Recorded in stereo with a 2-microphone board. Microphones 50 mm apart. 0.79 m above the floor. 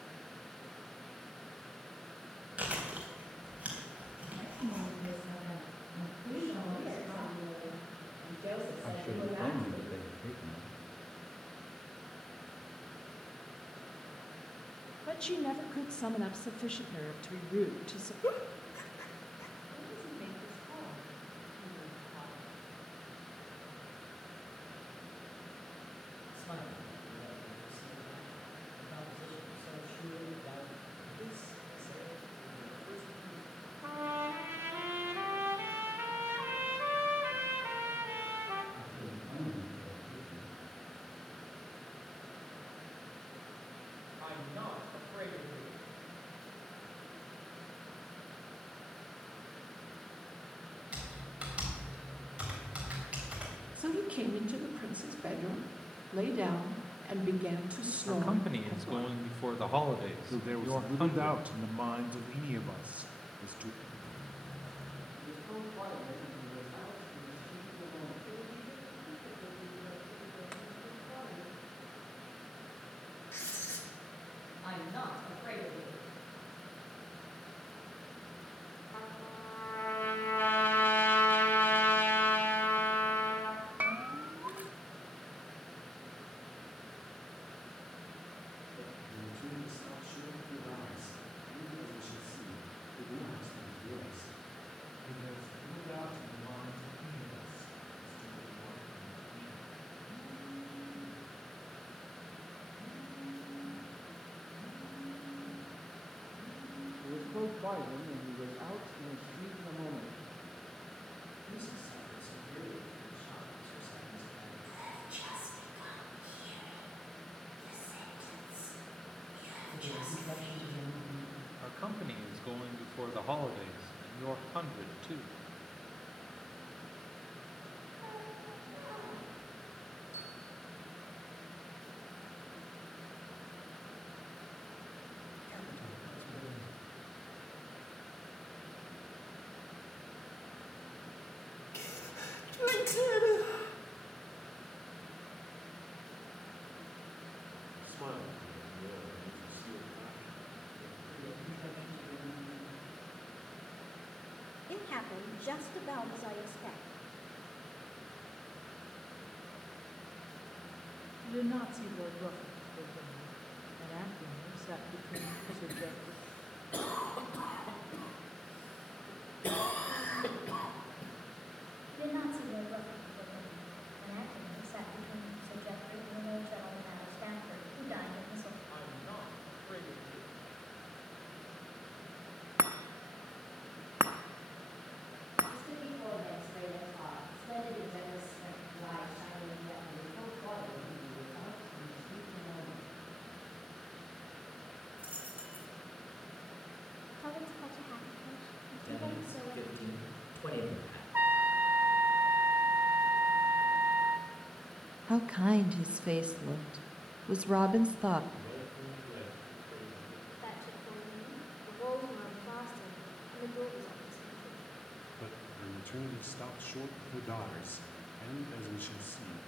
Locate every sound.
2.6 s chewing: 30° right (ahead or behind), 3.5 m
4.3 s a woman speaking: 5° right (ahead or behind), 8.5 m
6.3 s a woman speaking: 70° right (ahead or behind), 4 m
8.8 s a man speaking: 20° left (ahead or behind), 1.0 m
15.1 s a woman speaking: 20° left (ahead or behind), 0.9 m
18.2 s a giggle: 80° left, 1.3 m
19.7 s a woman speaking: 25° right (ahead or behind), 2.5 m
26.3 s a man speaking: 40° left (ahead or behind), 4.5 m
31.0 s a man speaking: 65° right (ahead or behind), 3.5 m
33.8 s a trumpet: 55° right (ahead or behind), 2.5 m
38.7 s a man speaking: 40° right (ahead or behind), 8 m
44.2 s a woman speaking: 45° right (ahead or behind), 4.5 m
50.9 s typing on a keyboard: 25° right (ahead or behind), 4 m
53.8 s a woman speaking: 30° right (ahead or behind), 1.7 m
58.1 s a man speaking: centre (ahead or behind), 1.0 m
60.3 s a man speaking: 30° right (ahead or behind), 0.7 m
63.8 s footsteps: centre (ahead or behind), 4 m; by 65.0 s 5° left (ahead or behind), 2.5 m
65.2 s a man speaking: 30° right (ahead or behind), 7 m
68.2 s a woman speaking: 15° right (ahead or behind), 9 m
70.5 s chopping: 15° left (ahead or behind), 1.4 m
73.3 s writing: 70° left (ahead or behind), 2.5 m
74.6 s a woman speaking: 10° left (ahead or behind), 5.5 m
78.9 s a trumpet: 55° left (ahead or behind), 2.5 m
83.8 s a bell: 40° right (ahead or behind), 0.9 m
88.8 s a man speaking: 10° left (ahead or behind), 8.5 m
95.0 s a man speaking: 40° left (ahead or behind), 6 m
100.1 s a phone buzzing: 30° right (ahead or behind), 4.5 m
107.0 s a man speaking: 35° right (ahead or behind), 1.1 m
111.5 s a man speaking: 40° left (ahead or behind), 7 m
114.6 s whispering: 20° right (ahead or behind), 9.5 m
119.7 s a man speaking: 20° left (ahead or behind), 5.5 m
121.6 s a man speaking: 15° right (ahead or behind), 1.2 m
128.0 s a squeak: 75° right (ahead or behind), 3 m
130.1 s a bell: 70° left (ahead or behind), 1.8 m
135.5 s a man speaking: 50° left (ahead or behind), 2 m
141.7 s a sneeze: 70° left (ahead or behind), 2.0 m
147.8 s a man speaking: 40° right (ahead or behind), 2.5 m
151.1 s a man speaking: 40° right (ahead or behind), 6 m
154.7 s a woman speaking: 45° left (ahead or behind), 1.6 m
161.2 s a woman speaking: 10° right (ahead or behind), 1.2 m
165.1 s a cough: 35° left (ahead or behind), 3 m
171.9 s a woman speaking: 60° right (ahead or behind), 3 m
178.7 s a woman speaking: 65° left (ahead or behind), 3 m
182.6 s a chime: 75° right (ahead or behind), 0.7 m
185.5 s a woman speaking: 15° right (ahead or behind), 5 m
189.8 s a man speaking: 40° left (ahead or behind), 5 m
195.0 s a dropped coin: 40° right (ahead or behind), 2 m
197.2 s a woman speaking: 20° left (ahead or behind), 1.0 m
198.8 s a man speaking: 60° left (ahead or behind), 3 m
201.1 s a trumpet: 50° right (ahead or behind), 1.2 m
205.1 s a woman speaking: 25° right (ahead or behind), 0.6 m
208.3 s a man speaking: 65° right (ahead or behind), 3 m
210.3 s a woman speaking: 70° left (ahead or behind), 3 m
215.2 s a man speaking: 40° left (ahead or behind), 1.3 m